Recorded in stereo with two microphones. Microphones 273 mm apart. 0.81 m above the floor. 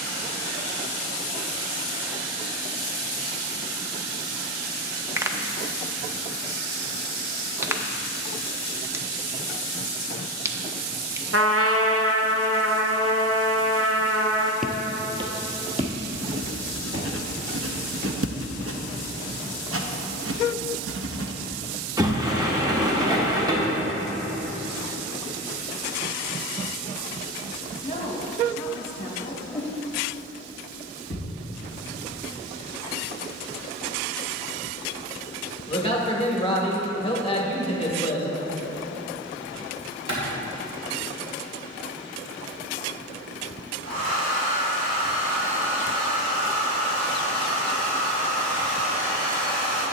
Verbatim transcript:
Look out for him, Robbie. He'll add you to this list.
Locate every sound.
5.2 s a pop: 10° right (ahead or behind), 0.5 m
11.3 s a trumpet: 55° right (ahead or behind), 0.7 m
14.6 s footsteps: centre (ahead or behind), 0.8 m; by 17.1 s 35° right (ahead or behind), 2.5 m
16.1 s writing: 55° right (ahead or behind), 0.7 m
22.0 s a sliding door: 15° right (ahead or behind), 1.1 m
27.8 s a woman speaking: 20° left (ahead or behind), 1.2 m
29.5 s a whoosh: 5° left (ahead or behind), 0.9 m
31.1 s a thud: 25° right (ahead or behind), 2.5 m
35.7 s a man speaking: 20° left (ahead or behind), 1.4 m
40.1 s a clap: 70° right (ahead or behind), 2 m
43.8 s a hair dryer: 70° right (ahead or behind), 3 m